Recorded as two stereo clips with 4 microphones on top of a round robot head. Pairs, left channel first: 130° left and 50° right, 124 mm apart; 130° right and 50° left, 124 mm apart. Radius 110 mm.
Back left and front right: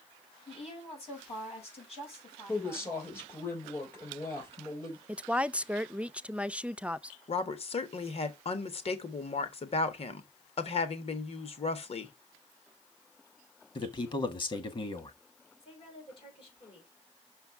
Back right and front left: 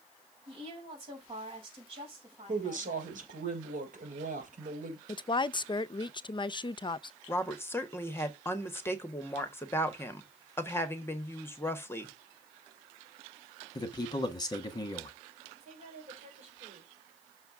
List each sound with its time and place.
0.5 s a woman speaking: 95° left, 5.5 m
2.5 s a woman speaking: 60° left, 4 m
5.1 s a woman speaking: 125° right, 0.5 m
7.3 s a woman speaking: 160° left, 1.5 m
13.8 s a man speaking: 175° left, 1.7 m
15.6 s a woman speaking: 85° left, 4.5 m